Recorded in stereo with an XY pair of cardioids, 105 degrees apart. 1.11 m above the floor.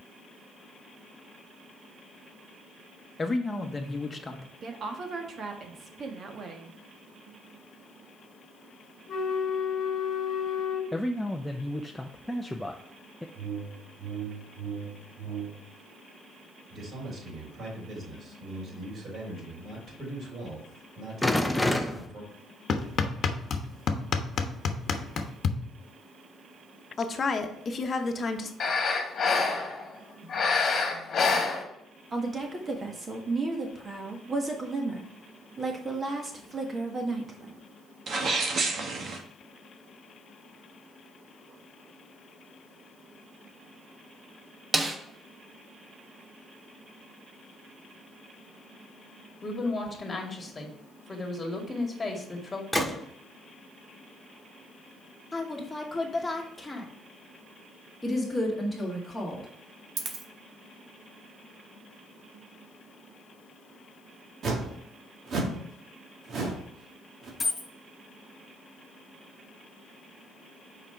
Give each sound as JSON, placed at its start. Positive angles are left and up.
{"t": 3.2, "sound": "a man speaking", "azimuth_deg": 25, "distance_m": 1.2}
{"t": 4.6, "sound": "a woman speaking", "azimuth_deg": -50, "distance_m": 1.4}
{"t": 9.1, "sound": "a flute", "azimuth_deg": 65, "distance_m": 1.2}
{"t": 10.9, "sound": "a man speaking", "azimuth_deg": 5, "distance_m": 0.6}
{"t": 13.3, "sound": "a whoosh", "azimuth_deg": -70, "distance_m": 1.5}
{"t": 16.7, "sound": "a man speaking", "azimuth_deg": -45, "distance_m": 4.0}
{"t": 21.2, "sound": "a rattle", "azimuth_deg": 5, "distance_m": 0.8}
{"t": 22.7, "sound": "hammering", "azimuth_deg": 50, "distance_m": 1.1}
{"t": 27.0, "sound": "a woman speaking", "azimuth_deg": 40, "distance_m": 1.1}
{"t": 28.6, "sound": "breathing", "azimuth_deg": 50, "distance_m": 1.4}
{"t": 32.1, "sound": "a woman speaking", "azimuth_deg": -35, "distance_m": 1.8}
{"t": 38.1, "sound": "a sneeze", "azimuth_deg": -50, "distance_m": 1.5}
{"t": 44.7, "sound": "a snare drum", "azimuth_deg": -30, "distance_m": 1.0}
{"t": 49.4, "sound": "a woman speaking", "azimuth_deg": 25, "distance_m": 2.0}
{"t": 52.7, "sound": "a gunshot", "azimuth_deg": -5, "distance_m": 1.5}
{"t": 55.3, "sound": "a woman speaking", "azimuth_deg": 15, "distance_m": 2.0}
{"t": 58.0, "sound": "a woman speaking", "azimuth_deg": 5, "distance_m": 2.5}
{"t": 60.0, "sound": "a dropped coin", "azimuth_deg": -55, "distance_m": 1.3}
{"t": 64.4, "sound": "a whoosh", "azimuth_deg": -55, "distance_m": 1.8}
{"t": 67.4, "sound": "a dropped coin", "azimuth_deg": 30, "distance_m": 2.5}